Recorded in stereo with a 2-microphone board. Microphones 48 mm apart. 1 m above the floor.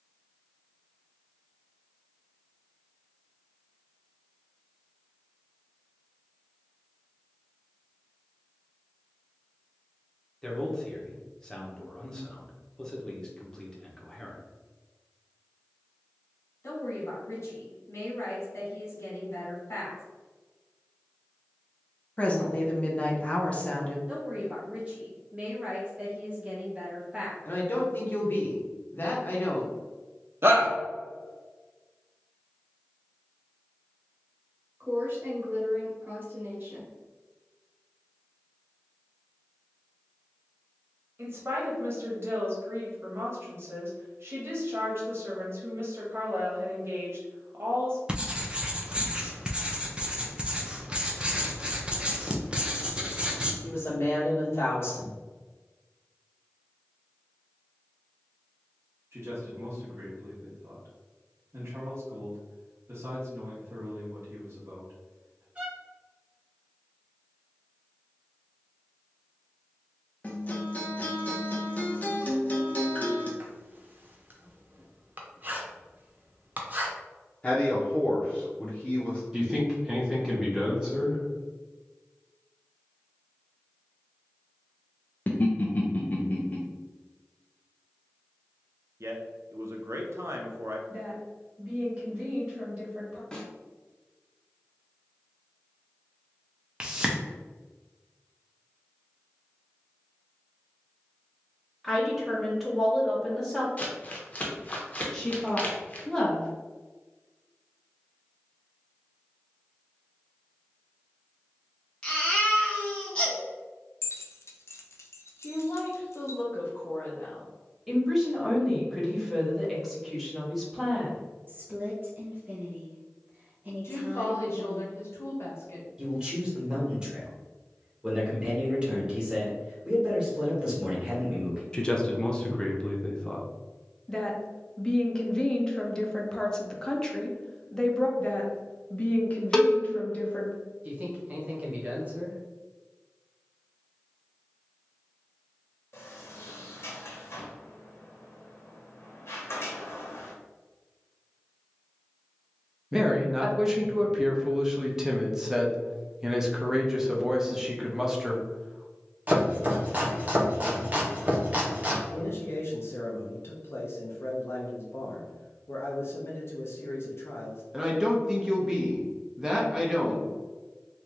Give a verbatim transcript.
old theory, sound or unsound, was at least complete and coherent. Don't worry about Richie. May writes that he is getting better fast. Presently, the midnight hour sounded. Don't worry about Richie. May writes that he is getting better fast. And I don't think you'll be. That I don't. Coarse and glittering procrastination. In spite of Mister Dill's grieved remonstrances, she discharged the servants whom Mister Carlyle had engaged, all He was a man in a thousand. She jested most agreeably, they thought. And Charles Gould, besides knowing thoroughly what he was about, Having a horse when he was. Do you think anything can be done, sir? Yet it was a great time before I. That being convened from different parts. I determined to wall it up in the south. She thought, love. He liked the look of Cora now. In Britain only could he further the execution of his plan. Split infinity. Any Jim time Foley within... shouldered his tool basket. He will choose the mountain trail. When their companion returned, he said, "We had better split up this morning, hadn't we, Mookie?" She jested most agreeably, they thought. That being convened from different parts of the country, they brought that being convened from different... Do you think anything can be done, sir? Mary, not wishing to appear foolishly timid, said, in as courageous a voice as she could muster, The initiation ceremony took place in Fred Langdon's barn, where I was submitted to a series of trials. And I don't think you'll be. That I don't.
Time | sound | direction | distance
10.4 | a man speaking | 15° left (ahead or behind) | 1.0 m
16.6 | a woman speaking | 65° left (ahead or behind) | 1.7 m
22.2 | a woman speaking | 25° left (ahead or behind) | 0.7 m
24.1 | a woman speaking | 25° right (ahead or behind) | 0.6 m
27.4 | a man speaking | 45° left (ahead or behind) | 0.8 m
30.4 | a shout | 55° right (ahead or behind) | 1.2 m
34.8 | a woman speaking | 40° right (ahead or behind) | 1.4 m
41.2 | a woman speaking | 55° right (ahead or behind) | 1.4 m
48.1 | writing | 20° right (ahead or behind) | 0.5 m
53.6 | a woman speaking | 60° left (ahead or behind) | 1.2 m
59.1 | a man speaking | 65° right (ahead or behind) | 1.1 m
65.5 | a violin | 25° right (ahead or behind) | 1.0 m
70.2 | a guitar | 35° left (ahead or behind) | 0.8 m
73.4 | writing | 40° right (ahead or behind) | 0.7 m
77.4 | a man speaking | 20° left (ahead or behind) | 1.0 m
79.3 | a man speaking | 15° right (ahead or behind) | 0.9 m
85.3 | laughter | 35° left (ahead or behind) | 0.5 m
89.0 | a man speaking | 70° right (ahead or behind) | 0.6 m
90.9 | a woman speaking | 30° right (ahead or behind) | 1.5 m
93.3 | a snare drum | 15° left (ahead or behind) | 0.8 m
96.8 | a whoosh | 15° right (ahead or behind) | 0.6 m
101.8 | a woman speaking | 5° right (ahead or behind) | 1.0 m
103.8 | crumpling | 30° left (ahead or behind) | 0.7 m
105.1 | a woman speaking | 10° left (ahead or behind) | 0.6 m
112.0 | a baby crying | 25° left (ahead or behind) | 1.0 m
114.0 | keys jangling | 65° left (ahead or behind) | 0.5 m
115.4 | a woman speaking | 45° left (ahead or behind) | 0.8 m
117.9 | a woman speaking | centre (ahead or behind) | 1.4 m
121.5 | a woman speaking | 35° right (ahead or behind) | 0.8 m
123.8 | a woman speaking | 60° left (ahead or behind) | 1.3 m
126.0 | a man speaking | 20° right (ahead or behind) | 1.5 m
131.7 | a man speaking | 20° left (ahead or behind) | 0.6 m
134.1 | a woman speaking | 15° left (ahead or behind) | 0.7 m
138.2 | a woman speaking | 30° left (ahead or behind) | 0.7 m
139.5 | a cowbell | 10° left (ahead or behind) | 0.8 m
140.8 | a man speaking | 30° right (ahead or behind) | 1.2 m
145.9 | a sliding door | 60° left (ahead or behind) | 1.0 m
152.9 | a man speaking | 10° right (ahead or behind) | 0.7 m
159.3 | chopping | 30° right (ahead or behind) | 1.0 m
162.1 | a man speaking | 55° left (ahead or behind) | 0.7 m
167.7 | a man speaking | 15° right (ahead or behind) | 0.7 m